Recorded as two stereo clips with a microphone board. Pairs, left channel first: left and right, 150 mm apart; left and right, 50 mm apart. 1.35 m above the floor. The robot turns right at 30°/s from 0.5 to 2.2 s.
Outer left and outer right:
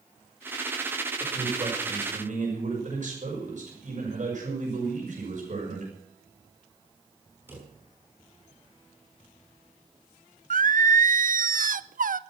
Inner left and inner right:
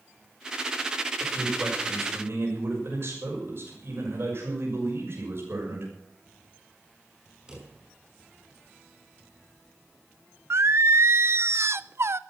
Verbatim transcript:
A few questions from me and he would have been exposed, even had I truly believed he was burned.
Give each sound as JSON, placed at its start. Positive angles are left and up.
{"t": 1.2, "sound": "a man speaking", "azimuth_deg": -155, "distance_m": 6.5}
{"t": 7.5, "sound": "a drawer", "side_deg": -15, "distance_m": 5.0}
{"t": 10.5, "sound": "singing", "side_deg": -65, "distance_m": 0.5}